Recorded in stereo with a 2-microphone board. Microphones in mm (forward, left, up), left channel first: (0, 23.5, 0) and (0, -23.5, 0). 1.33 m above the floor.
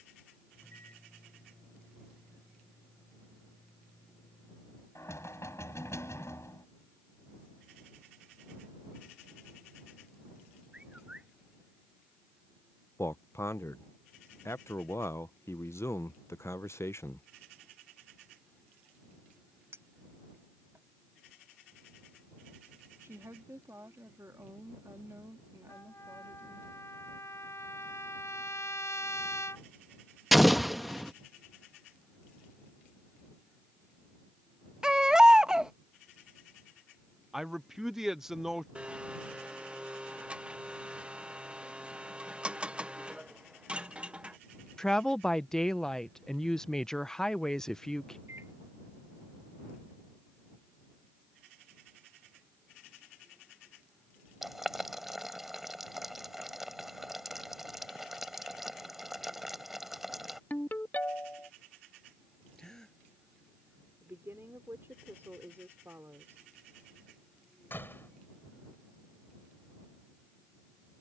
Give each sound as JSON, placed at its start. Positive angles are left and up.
{"t": 0.5, "sound": "a microwave", "side_deg": 60}
{"t": 5.0, "sound": "knocking", "side_deg": 75}
{"t": 10.7, "sound": "a bird", "side_deg": -20}
{"t": 13.0, "sound": "a man speaking", "side_deg": 70}
{"t": 19.7, "sound": "a clink", "side_deg": -60}
{"t": 23.0, "sound": "a woman speaking", "side_deg": -80}
{"t": 25.7, "sound": "a trumpet", "side_deg": 85}
{"t": 30.3, "sound": "an explosion", "side_deg": -5}
{"t": 34.8, "sound": "a baby crying", "side_deg": -15}
{"t": 37.3, "sound": "a man speaking", "side_deg": -10}
{"t": 38.8, "sound": "a blender", "side_deg": -25}
{"t": 44.8, "sound": "a woman speaking", "side_deg": 10}
{"t": 48.3, "sound": "a microwave", "side_deg": -65}
{"t": 54.4, "sound": "boiling", "side_deg": -5}
{"t": 60.5, "sound": "a ringtone", "side_deg": 45}
{"t": 62.5, "sound": "a gasp", "side_deg": 10}
{"t": 64.0, "sound": "a woman speaking", "side_deg": -60}
{"t": 67.7, "sound": "a door slam", "side_deg": 50}